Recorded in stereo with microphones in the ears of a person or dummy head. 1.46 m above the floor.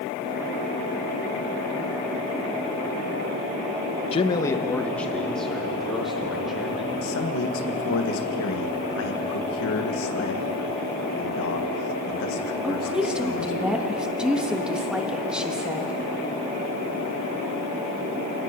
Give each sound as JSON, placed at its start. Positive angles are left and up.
{"t": 4.1, "sound": "a man speaking", "side_deg": 30, "distance_m": 1.0}
{"t": 7.0, "sound": "a man speaking", "side_deg": 70, "distance_m": 2.0}
{"t": 12.6, "sound": "a woman speaking", "side_deg": -5, "distance_m": 1.7}